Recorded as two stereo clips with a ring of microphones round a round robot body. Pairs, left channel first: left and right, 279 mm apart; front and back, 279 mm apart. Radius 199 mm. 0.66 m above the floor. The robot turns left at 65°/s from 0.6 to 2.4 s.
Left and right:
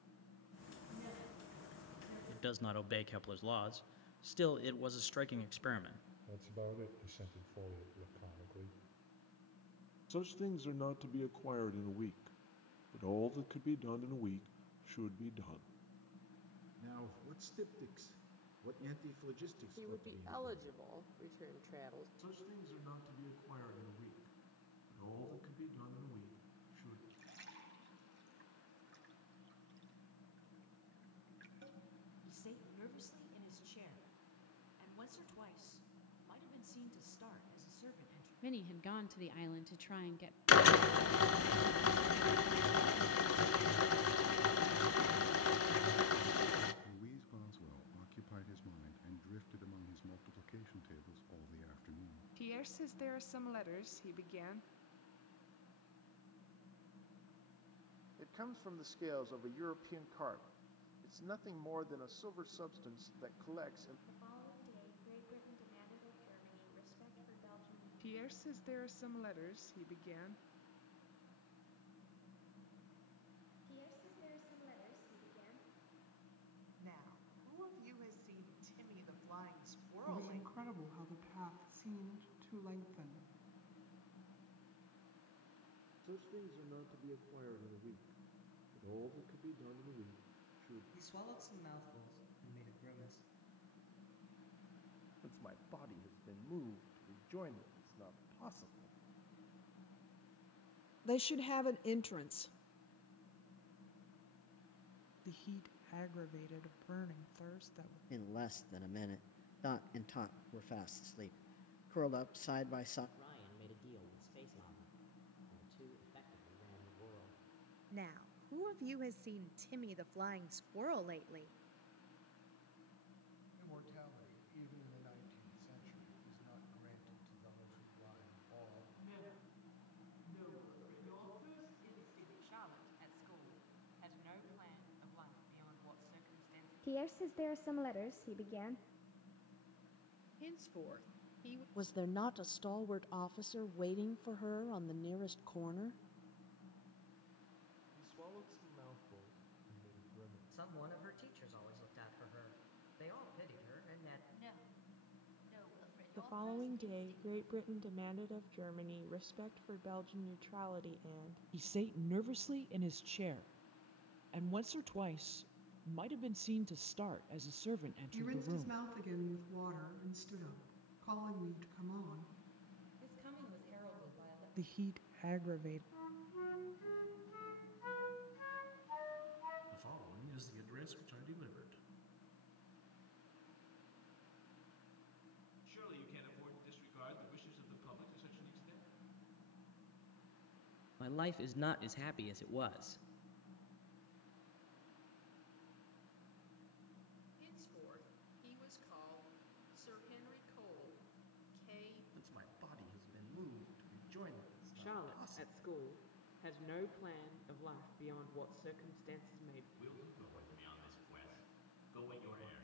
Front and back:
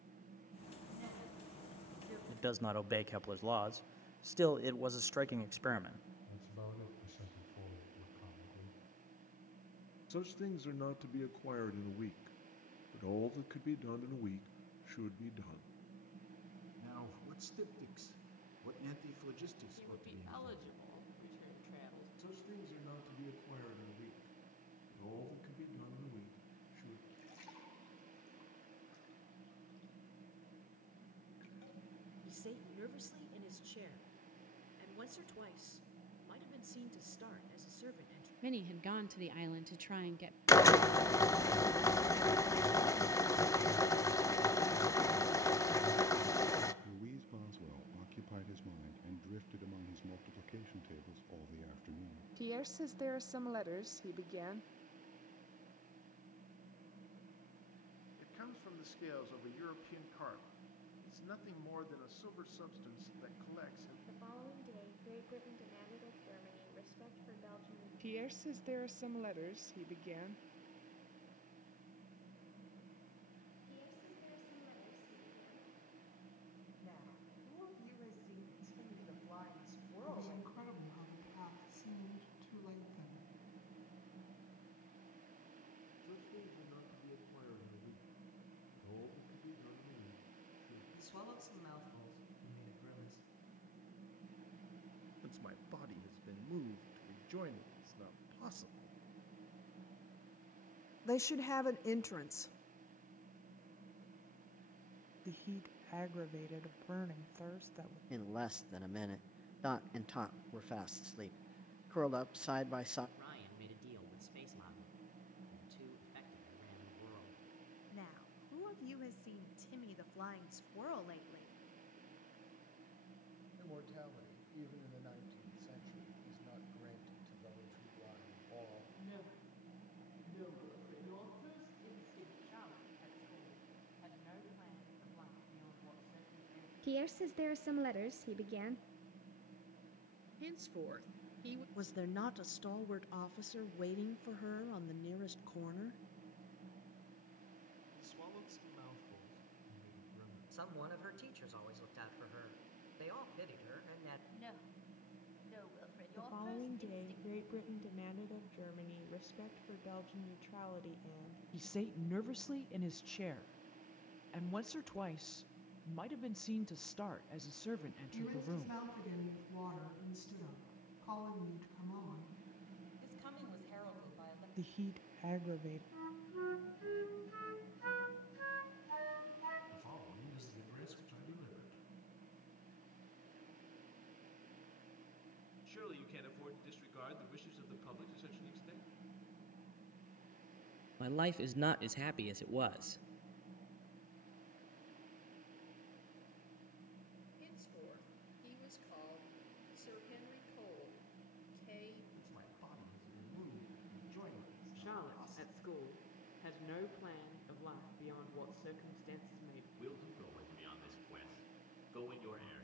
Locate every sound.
0.9 s a woman speaking: 155° right, 6 m; by 2.2 s 125° left, 6 m
2.3 s a man speaking: 110° left, 0.9 m; by 6.0 s 100° left, 0.9 m
6.3 s a man speaking: 30° right, 2.5 m
10.1 s a man speaking: 30° left, 1.2 m
16.8 s a man speaking: 145° right, 1.9 m
19.8 s a woman speaking: 10° right, 2 m
22.2 s a man speaking: 60° left, 6 m
27.1 s a splash: 40° right, 5.5 m
32.2 s a woman speaking: 135° left, 3 m
38.4 s a woman speaking: 135° left, 0.8 m
40.5 s a drill: 75° left, 1.7 m
46.8 s a man speaking: 120° left, 0.9 m
52.4 s a woman speaking: 105° left, 1.0 m
58.2 s a man speaking: 15° right, 1.6 m
64.1 s a woman speaking: 95° left, 3 m
68.0 s a woman speaking: 120° left, 0.9 m
73.7 s a woman speaking: 40° left, 5 m
76.8 s a woman speaking: 80° right, 3.5 m
80.1 s a woman speaking: 5° right, 5.5 m
86.0 s a man speaking: 40° right, 2 m
90.9 s a man speaking: 35° left, 6.5 m
95.2 s a man speaking: 170° left, 0.9 m
101.0 s a woman speaking: 60° left, 0.7 m
105.2 s a woman speaking: 100° left, 0.9 m
108.1 s a man speaking: 95° left, 0.6 m
113.2 s a man speaking: 165° left, 1.7 m
117.9 s a woman speaking: 40° right, 0.8 m
123.6 s a man speaking: 105° left, 5 m
128.9 s a woman speaking: 70° left, 7.5 m
132.4 s a woman speaking: 85° right, 4 m
136.8 s a woman speaking: 165° left, 0.6 m
140.4 s a woman speaking: 145° left, 0.8 m
141.8 s a woman speaking: 20° left, 0.8 m
147.9 s a man speaking: 175° right, 2 m
150.5 s a man speaking: 150° left, 3 m
154.3 s a woman speaking: 85° left, 4.5 m
156.2 s a woman speaking: 40° right, 0.7 m
161.5 s a woman speaking: 85° right, 0.6 m
168.1 s a woman speaking: 40° right, 6.5 m
173.0 s a woman speaking: 160° right, 3.5 m
174.6 s a woman speaking: 130° right, 0.5 m
175.9 s a flute: 140° left, 3 m
179.7 s a man speaking: 50° right, 5.5 m
185.7 s a man speaking: 90° left, 8 m
191.0 s a man speaking: 130° left, 0.6 m
197.4 s a woman speaking: 60° left, 4 m
202.2 s a man speaking: 50° right, 4.5 m
204.8 s a woman speaking: 40° left, 2 m
209.8 s a man speaking: 90° left, 9 m